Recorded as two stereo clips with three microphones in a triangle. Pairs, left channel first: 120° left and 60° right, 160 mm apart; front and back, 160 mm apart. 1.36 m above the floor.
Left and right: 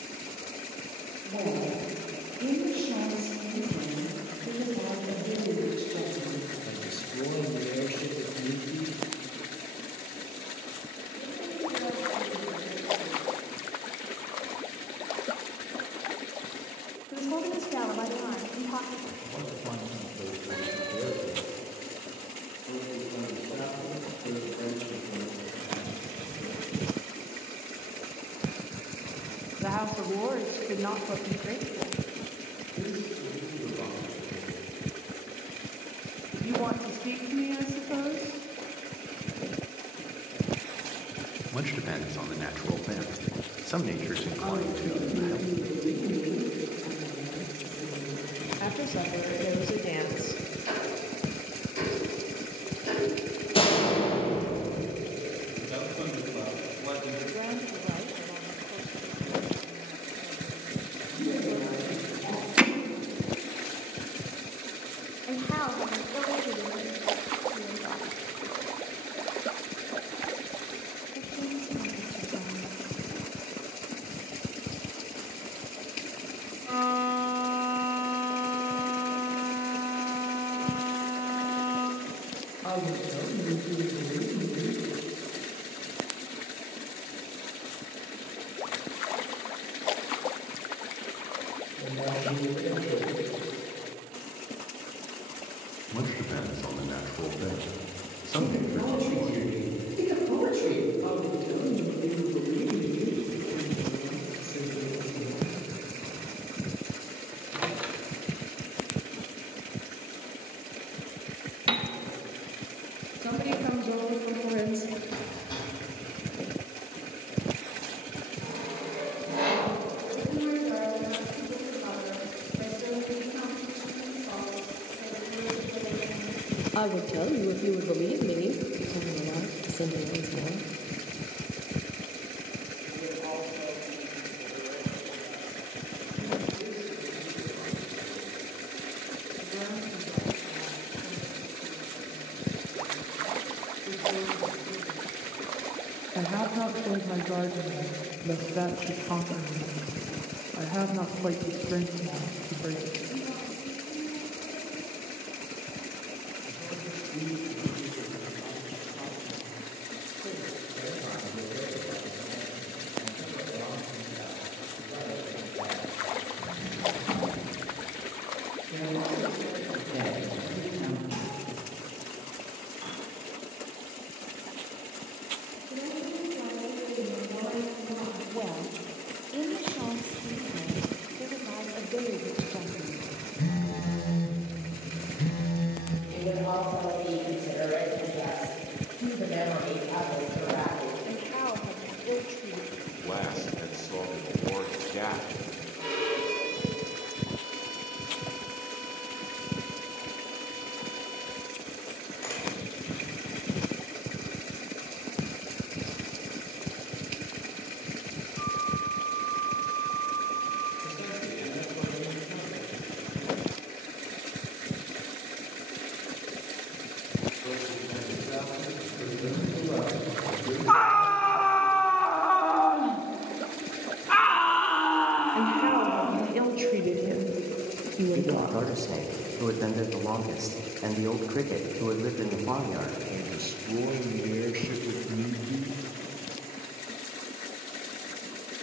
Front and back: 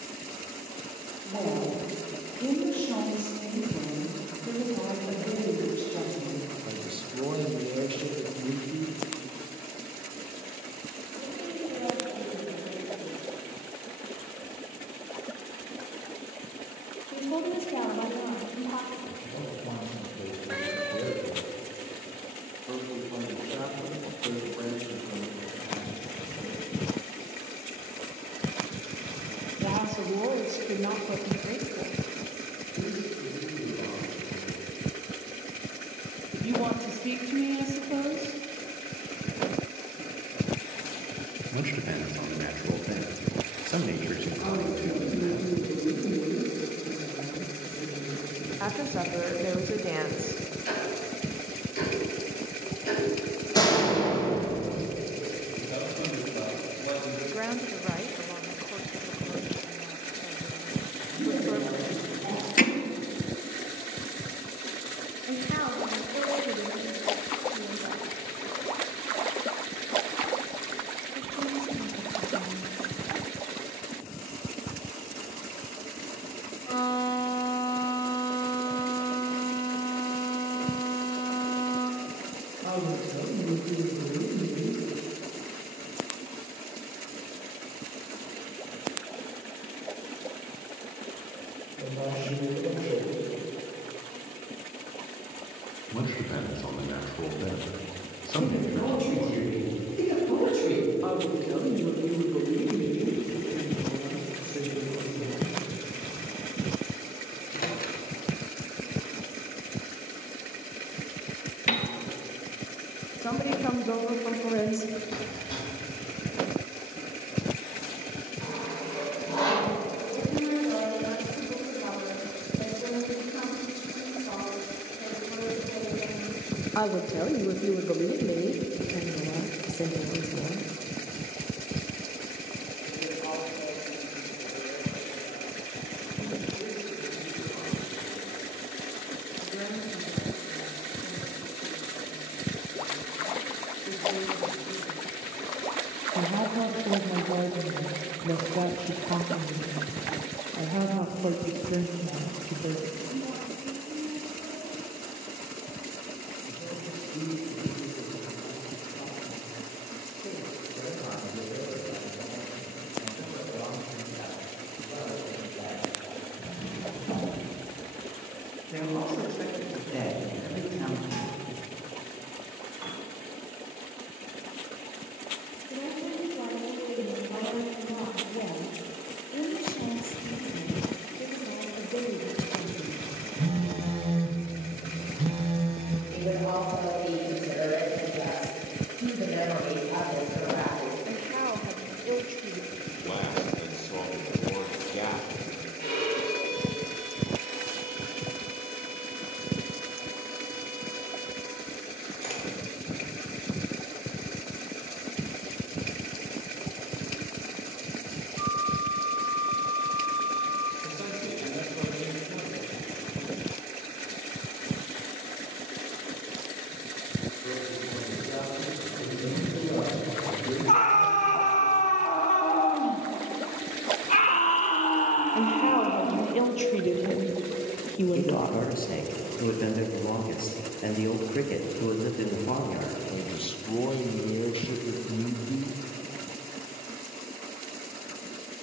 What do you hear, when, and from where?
1.2 s a woman speaking: 80° right, 3 m
6.7 s a man speaking: 125° left, 0.9 m
11.2 s a woman speaking: 130° left, 3.5 m
17.1 s a woman speaking: 50° left, 1.1 m
19.1 s a man speaking: 20° left, 1.0 m
20.4 s a cat meowing: 100° right, 0.7 m
22.7 s a man speaking: 110° left, 1.9 m
29.6 s a woman speaking: 135° right, 0.8 m
32.7 s a man speaking: 25° left, 3.5 m
36.3 s a woman speaking: 135° right, 0.7 m
41.5 s a man speaking: 150° right, 0.8 m
44.4 s a woman speaking: 30° left, 3.5 m
48.6 s a woman speaking: 105° left, 0.7 m
50.6 s ticking: 25° right, 4 m
53.5 s a door slam: 65° left, 1.1 m
55.6 s a man speaking: 15° right, 2.5 m
57.2 s a woman speaking: 100° right, 0.6 m
61.0 s a woman speaking: 150° left, 2.5 m
62.6 s hammering: 25° left, 0.7 m
65.3 s a woman speaking: 160° right, 1.0 m
71.2 s a woman speaking: 130° left, 0.9 m
76.7 s a violin: 5° right, 0.8 m
82.6 s a woman speaking: 175° right, 1.6 m
91.8 s a man speaking: 110° left, 3.5 m
95.9 s a man speaking: 55° left, 1.0 m
98.4 s a man speaking: 35° right, 3.5 m
101.0 s a woman speaking: 100° left, 1.7 m
107.3 s a microwave: 20° left, 0.8 m
111.7 s a piano: 10° right, 0.9 m
113.2 s a woman speaking: 70° right, 1.1 m
115.0 s a zipper: 60° left, 2 m
118.4 s sawing: 65° right, 3 m
120.1 s a woman speaking: 50° right, 4 m
126.8 s a woman speaking: 65° left, 0.6 m
132.8 s a woman speaking: 25° right, 1.2 m
136.5 s a man speaking: 60° right, 3.5 m
139.4 s a woman speaking: straight ahead, 1.4 m
146.2 s a woman speaking: 135° right, 0.8 m
153.0 s a woman speaking: 125° left, 2 m
156.4 s a man speaking: 30° left, 1.9 m
160.8 s a man speaking: 45° right, 4 m
166.4 s a drawer: 5° left, 3.5 m
168.7 s a man speaking: 85° right, 2 m
171.1 s a thud: 75° left, 4.5 m
172.8 s a piano: 105° right, 2.5 m
175.7 s a woman speaking: 55° right, 1.8 m
178.3 s a woman speaking: 20° left, 0.9 m
183.4 s a phone buzzing: 130° left, 1.1 m
186.1 s a woman speaking: 155° left, 2 m
191.1 s a woman speaking: 155° left, 0.5 m
192.7 s a man speaking: 50° left, 1.0 m
195.8 s a violin: 5° left, 4 m
202.2 s a camera shutter: 45° left, 1.8 m
208.4 s a flute: straight behind, 0.6 m
210.8 s a man speaking: 135° left, 1.4 m
217.4 s a man speaking: 45° left, 3.5 m
219.0 s a man speaking: 40° left, 2.5 m
220.7 s a scream: 35° left, 0.9 m
225.3 s a woman speaking: 40° right, 0.9 m
228.2 s a man speaking: 10° left, 0.8 m
233.1 s a man speaking: 55° right, 0.8 m